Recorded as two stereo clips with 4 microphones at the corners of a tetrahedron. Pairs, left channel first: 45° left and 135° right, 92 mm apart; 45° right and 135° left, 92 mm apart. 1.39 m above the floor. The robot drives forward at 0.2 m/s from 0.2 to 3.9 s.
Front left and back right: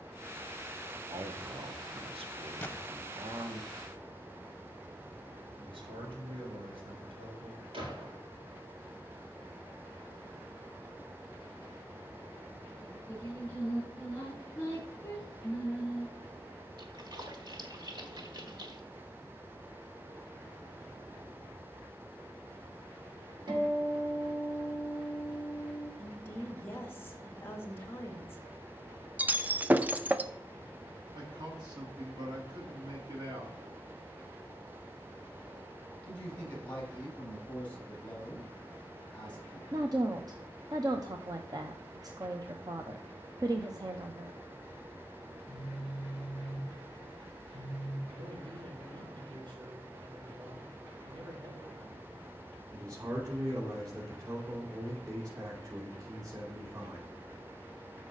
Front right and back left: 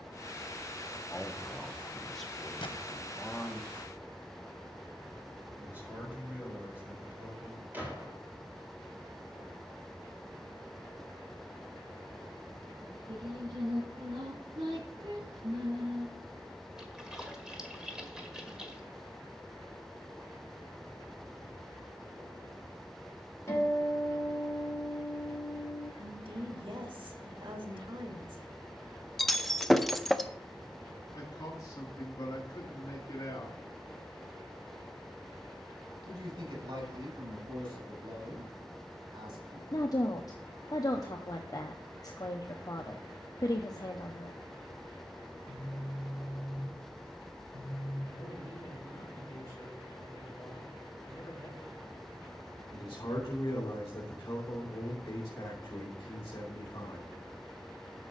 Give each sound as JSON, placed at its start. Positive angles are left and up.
{"t": 1.1, "sound": "a man speaking", "azimuth_deg": -125, "distance_m": 1.3}
{"t": 2.6, "sound": "a gunshot", "azimuth_deg": -25, "distance_m": 1.1}
{"t": 5.5, "sound": "a man speaking", "azimuth_deg": -155, "distance_m": 4.0}
{"t": 7.7, "sound": "a gunshot", "azimuth_deg": -155, "distance_m": 3.5}
{"t": 12.8, "sound": "singing", "azimuth_deg": 110, "distance_m": 5.5}
{"t": 16.8, "sound": "a splash", "azimuth_deg": -145, "distance_m": 1.6}
{"t": 23.5, "sound": "a guitar", "azimuth_deg": -105, "distance_m": 2.5}
{"t": 26.0, "sound": "a woman speaking", "azimuth_deg": 110, "distance_m": 1.9}
{"t": 29.2, "sound": "breaking glass", "azimuth_deg": -135, "distance_m": 0.5}
{"t": 31.1, "sound": "a man speaking", "azimuth_deg": -100, "distance_m": 1.9}
{"t": 36.0, "sound": "a man speaking", "azimuth_deg": 115, "distance_m": 5.0}
{"t": 39.7, "sound": "a woman speaking", "azimuth_deg": -90, "distance_m": 0.7}
{"t": 45.3, "sound": "a phone buzzing", "azimuth_deg": 135, "distance_m": 6.0}
{"t": 48.1, "sound": "a man speaking", "azimuth_deg": -105, "distance_m": 5.0}
{"t": 52.7, "sound": "a man speaking", "azimuth_deg": -90, "distance_m": 3.0}